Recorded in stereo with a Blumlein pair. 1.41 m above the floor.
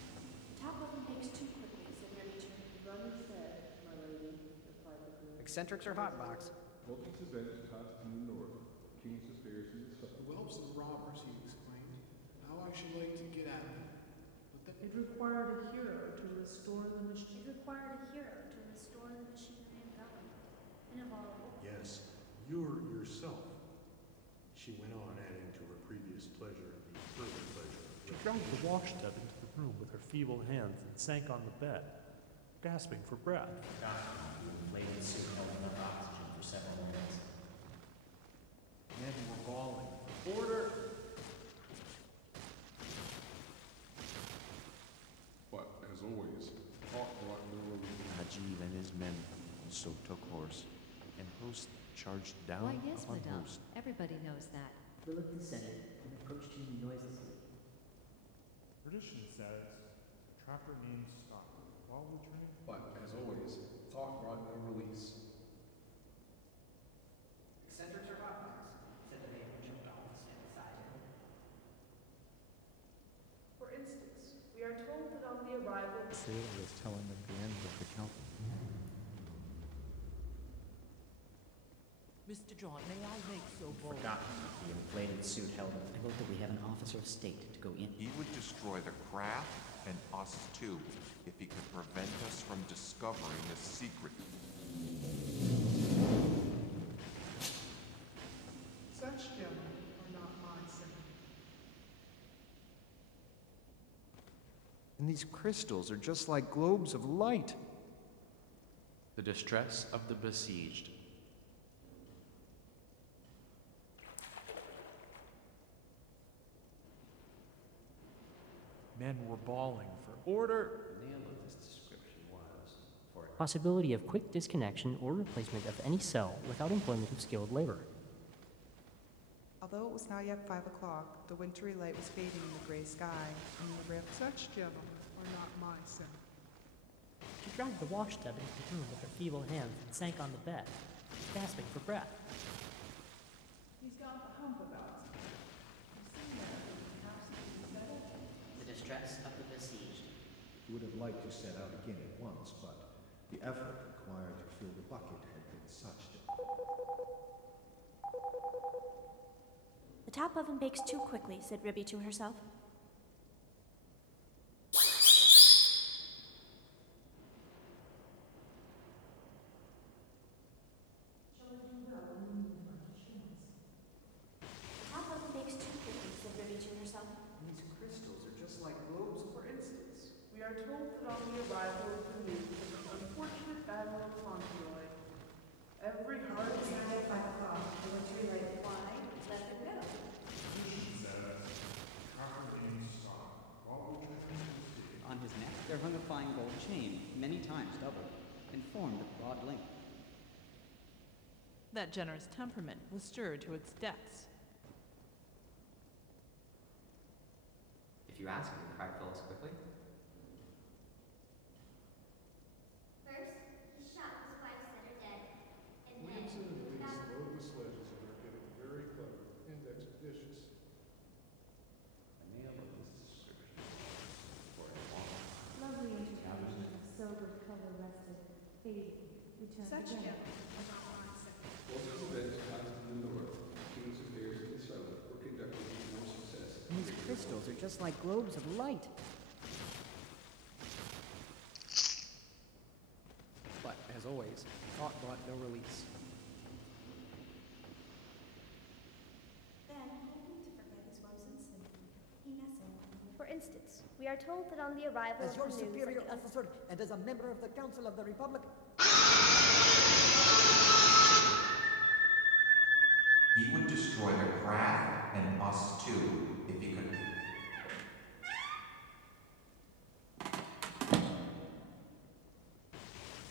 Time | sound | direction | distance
0.5 | a woman speaking | 30° right | 3.5 m
2.7 | a woman speaking | 15° right | 2.5 m
5.4 | a man speaking | 40° left | 0.7 m
6.8 | a man speaking | 20° right | 2 m
10.2 | a man speaking | 55° left | 2 m
14.8 | a woman speaking | 60° right | 1.4 m
17.3 | a woman speaking | 10° right | 3.5 m
21.6 | a man speaking | 5° right | 3 m
28.1 | a man speaking | 55° right | 0.8 m
33.5 | a man speaking | 55° left | 3.5 m
38.9 | a man speaking | straight ahead | 2.5 m
45.5 | a man speaking | 40° right | 2 m
48.1 | a man speaking | 25° left | 0.9 m
52.6 | a woman speaking | 50° left | 0.6 m
55.0 | a man speaking | straight ahead | 2.5 m
58.8 | a man speaking | 65° left | 0.7 m
62.7 | a man speaking | 20° left | 5.5 m
67.6 | a man speaking | 65° right | 4 m
73.6 | a woman speaking | 30° right | 4.5 m
76.1 | a man speaking | 15° left | 0.7 m
78.2 | a zipper | 15° left | 3.5 m
82.3 | a woman speaking | 10° left | 1.0 m
83.7 | a man speaking | 15° right | 2.5 m
85.9 | a man speaking | 45° right | 1.3 m
88.0 | a man speaking | 20° left | 1.2 m
94.2 | tape being pulled | 10° left | 2.5 m
98.9 | a woman speaking | 5° right | 5.5 m
105.0 | a man speaking | 40° left | 0.5 m
109.2 | a man speaking | 55° right | 0.8 m
114.0 | a splash | 65° left | 0.8 m
119.0 | a man speaking | 30° right | 0.8 m
120.9 | a man speaking | 40° left | 1.8 m
123.4 | a man speaking | 5° right | 0.6 m
129.6 | a woman speaking | 45° left | 0.8 m
134.1 | a woman speaking | 60° left | 0.6 m
137.4 | a man speaking | 10° left | 1.0 m
143.8 | a woman speaking | 50° left | 3 m
148.6 | a man speaking | 10° left | 4 m
150.7 | a man speaking | straight ahead | 1.9 m
156.3 | a phone ringing | 5° left | 1.6 m
160.1 | a woman speaking | straight ahead | 0.9 m
164.7 | a siren | 65° left | 2.5 m
171.3 | a woman speaking | 50° right | 5.5 m
174.8 | a woman speaking | 10° right | 6 m
177.4 | a man speaking | 45° left | 4 m
179.3 | a woman speaking | 30° right | 4 m
186.3 | a woman speaking | 65° right | 6.5 m
188.6 | a woman speaking | 50° left | 4 m
190.5 | a man speaking | 65° left | 2.5 m
195.0 | a man speaking | 40° left | 1.1 m
201.7 | a woman speaking | 5° left | 0.7 m
208.1 | a man speaking | 15° right | 4 m
213.1 | a woman speaking | 60° right | 5.5 m
216.0 | a man speaking | 10° right | 4 m
222.2 | a man speaking | 60° right | 1.6 m
225.6 | a woman speaking | 40° right | 2 m
229.6 | a woman speaking | 60° left | 2.5 m
231.7 | a man speaking | 10° right | 4.5 m
236.7 | a man speaking | 30° right | 0.6 m
241.6 | chewing | 20° left | 0.5 m
243.6 | a man speaking | 20° right | 0.9 m
249.7 | a woman speaking | 15° left | 5.5 m
253.2 | a woman speaking | 20° left | 1.1 m
255.2 | a man speaking | 40° left | 1.0 m
258.8 | a scream | 35° left | 4.5 m
261.3 | a scream | 55° right | 4.5 m
263.4 | a man speaking | 25° right | 6 m
266.9 | a squeak | 35° right | 1.0 m